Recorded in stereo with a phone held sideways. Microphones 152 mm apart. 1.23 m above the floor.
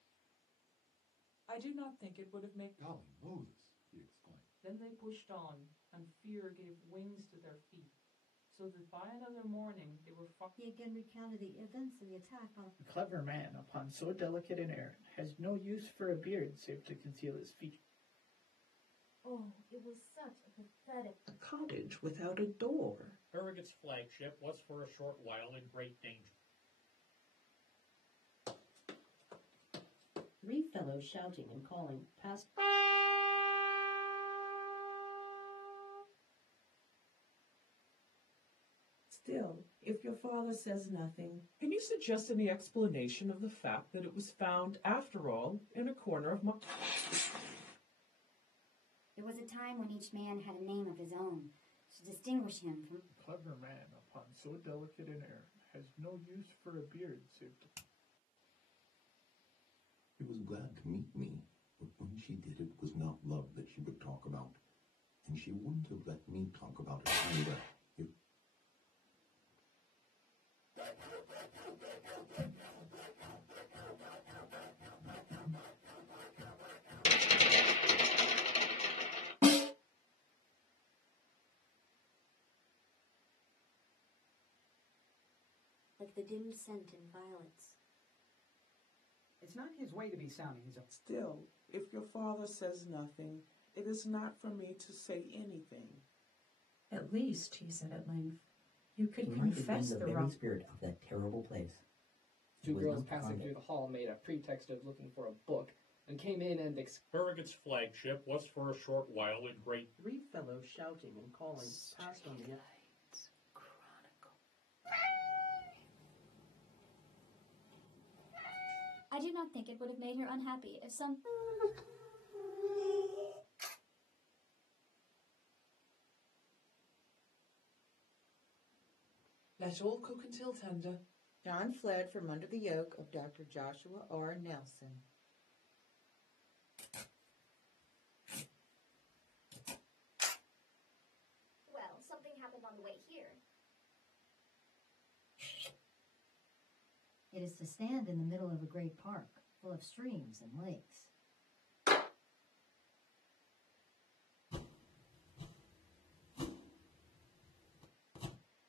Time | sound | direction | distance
1.5 | a woman speaking | 30° left (ahead or behind) | 0.8 m
2.8 | a man speaking | 60° right (ahead or behind) | 0.7 m
4.6 | a woman speaking | 60° right (ahead or behind) | 1.5 m
10.6 | a woman speaking | 65° right (ahead or behind) | 1.4 m
12.8 | a man speaking | 85° right | 1.3 m
19.2 | a woman speaking | 60° left (ahead or behind) | 1.0 m
21.3 | a woman speaking | 80° right | 0.7 m
23.3 | a man speaking | 70° left (ahead or behind) | 0.8 m
28.5 | running footsteps | 15° right (ahead or behind) | 1.2 m
30.4 | a woman speaking | 50° left (ahead or behind) | 0.9 m
32.6 | a trumpet | 35° right (ahead or behind) | 0.7 m
39.1 | a woman speaking | 70° right (ahead or behind) | 1.7 m
41.6 | a woman speaking | 65° left (ahead or behind) | 0.9 m
46.6 | a sneeze | 10° right (ahead or behind) | 0.6 m
49.2 | a woman speaking | 60° right (ahead or behind) | 0.8 m
53.1 | a man speaking | 75° right (ahead or behind) | 1.5 m
57.8 | a finger snap | 15° right (ahead or behind) | 1.0 m
60.2 | a man speaking | 75° right (ahead or behind) | 1.3 m
67.0 | a gunshot | 50° right (ahead or behind) | 1.5 m
70.8 | scissors | 65° right (ahead or behind) | 1.6 m
77.0 | a rattle | 45° left (ahead or behind) | 1.1 m
79.4 | a snare drum | 50° right (ahead or behind) | 1.1 m
86.0 | a woman speaking | 10° right (ahead or behind) | 1.1 m
89.4 | a man speaking | 5° left (ahead or behind) | 0.9 m
90.9 | a woman speaking | 25° left (ahead or behind) | 0.5 m
96.9 | a woman speaking | 10° right (ahead or behind) | 1.4 m
99.2 | a man speaking | 60° right (ahead or behind) | 1.3 m
102.6 | a man speaking | 50° right (ahead or behind) | 0.8 m
107.1 | a man speaking | 60° left (ahead or behind) | 0.8 m
110.0 | a woman speaking | 30° right (ahead or behind) | 1.1 m
111.6 | whispering | 5° right (ahead or behind) | 1.2 m
114.8 | a cat meowing | 30° left (ahead or behind) | 0.7 m
119.1 | a woman speaking | 30° right (ahead or behind) | 0.6 m
121.2 | laughter | 10° right (ahead or behind) | 1.0 m
123.6 | a camera shutter | 75° right (ahead or behind) | 1.0 m
129.6 | a woman speaking | 50° left (ahead or behind) | 0.9 m
131.4 | a woman speaking | 50° left (ahead or behind) | 0.6 m
136.8 | tearing paper | 30° left (ahead or behind) | 1.3 m
140.2 | a camera shutter | 30° right (ahead or behind) | 0.8 m
141.7 | a woman speaking | 60° right (ahead or behind) | 1.4 m
145.4 | cutlery clinking | 5° left (ahead or behind) | 1.1 m
147.3 | a woman speaking | 10° right (ahead or behind) | 1.5 m
151.9 | a clap | 80° right | 1.3 m
154.5 | a whoosh | 35° left (ahead or behind) | 1.2 m